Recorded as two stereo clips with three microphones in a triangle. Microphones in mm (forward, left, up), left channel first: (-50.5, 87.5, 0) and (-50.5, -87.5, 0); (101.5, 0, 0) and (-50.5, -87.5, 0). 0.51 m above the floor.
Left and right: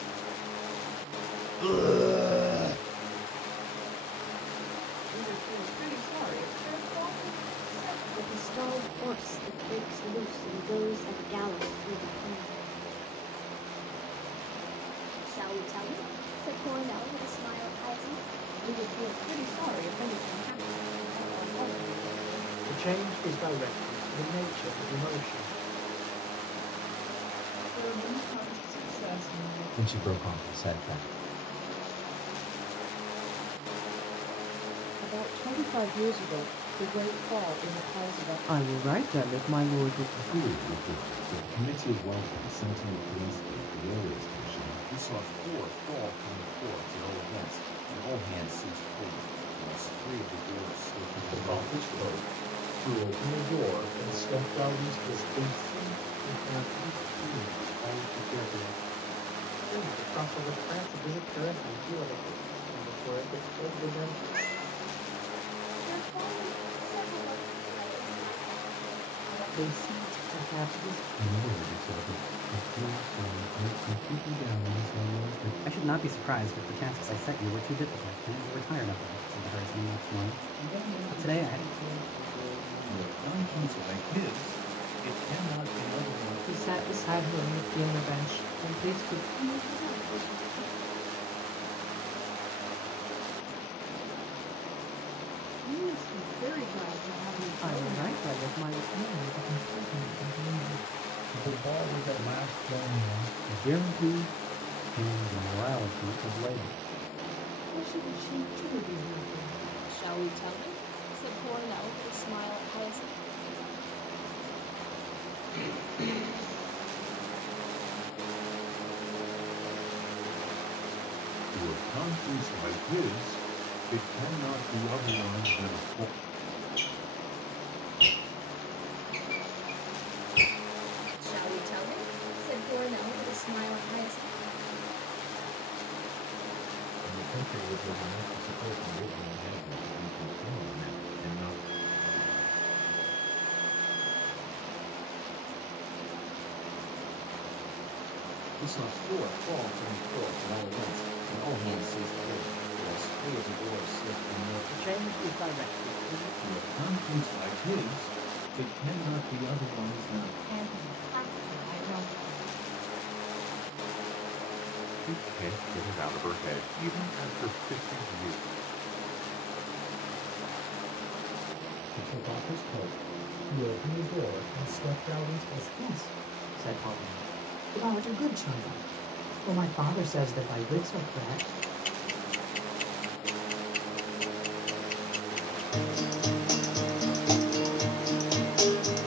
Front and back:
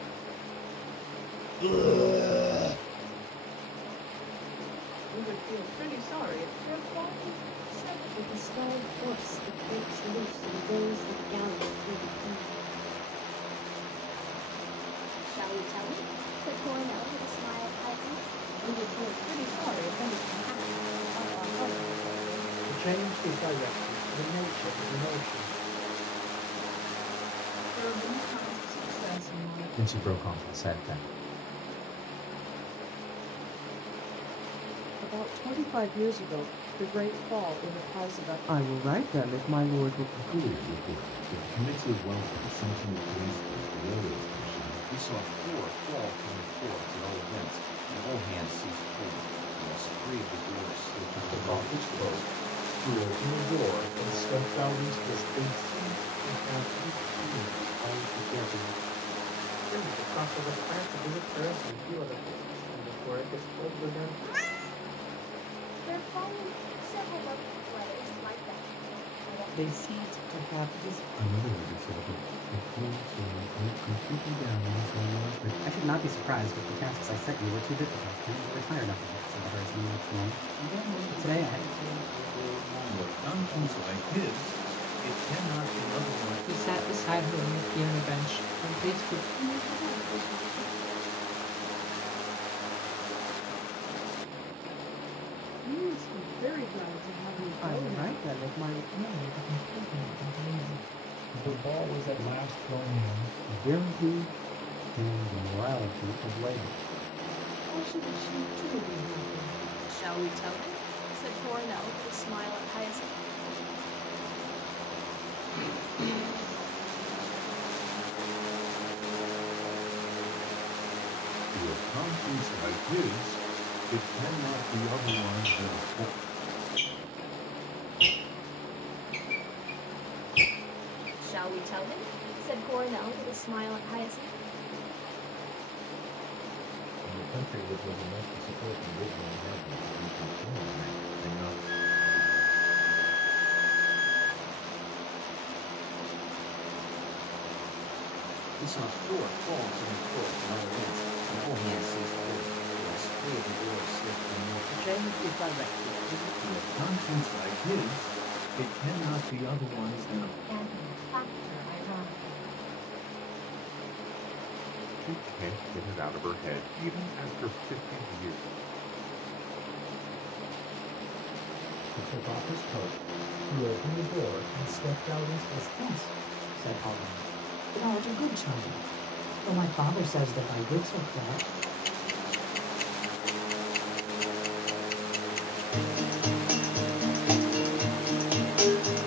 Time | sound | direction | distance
1.6 | a scream | 5° left | 1.9 m
5.1 | a woman speaking | 65° right | 3.5 m
6.6 | a woman speaking | 40° right | 3.5 m
8.2 | a woman speaking | 175° left | 1.6 m
11.6 | a snare drum | 25° right | 2.5 m
15.3 | a woman speaking | 130° right | 0.7 m
18.6 | a woman speaking | 45° right | 3 m
22.7 | a man speaking | straight ahead | 2 m
27.8 | a woman speaking | 50° left | 1.9 m
29.8 | a man speaking | 70° left | 0.9 m
35.0 | a woman speaking | 105° right | 1.1 m
38.5 | a woman speaking | 145° right | 0.7 m
40.1 | a man speaking | 145° left | 1.4 m
44.9 | a man speaking | 45° right | 1.3 m
51.1 | a man speaking | 30° right | 2 m
55.3 | a man speaking | 155° right | 1.4 m
59.7 | a man speaking | 150° left | 1.6 m
64.2 | a cat meowing | 60° right | 0.9 m
65.8 | a woman speaking | 85° left | 1.8 m
69.5 | a man speaking | 50° left | 0.7 m
71.2 | a man speaking | 75° left | 0.9 m
75.7 | a man speaking | 160° left | 0.7 m
80.6 | a man speaking | 60° right | 3 m
82.9 | a man speaking | 60° right | 2 m
86.5 | a woman speaking | 55° right | 1.0 m
89.4 | a woman speaking | 65° left | 1.7 m
95.6 | a woman speaking | 40° right | 3 m
97.6 | a woman speaking | 175° left | 0.8 m
98.9 | a woman speaking | 70° right | 3.5 m
101.3 | a man speaking | 65° left | 2 m
103.5 | a man speaking | 170° left | 0.7 m
107.7 | a woman speaking | 55° right | 2.0 m
109.9 | a woman speaking | 125° left | 0.8 m
115.5 | throat clearing | 90° left | 1.7 m
121.5 | a man speaking | 115° right | 1.4 m
125.1 | a squeak | 30° right | 3.5 m
131.2 | a woman speaking | 75° right | 1.8 m
137.1 | a man speaking | 75° right | 3.5 m
141.7 | a violin | 100° right | 1.7 m
148.6 | a man speaking | 70° right | 1.5 m
154.7 | a man speaking | 30° right | 0.8 m
156.4 | a man speaking | 40° right | 1.7 m
160.5 | a woman speaking | 40° right | 3.5 m
165.0 | a man speaking | 155° left | 0.8 m
172.0 | a man speaking | 85° right | 3 m
175.8 | a man speaking | 30° right | 1.8 m
181.4 | ticking | 55° left | 0.6 m
185.7 | a guitar | 135° left | 1.4 m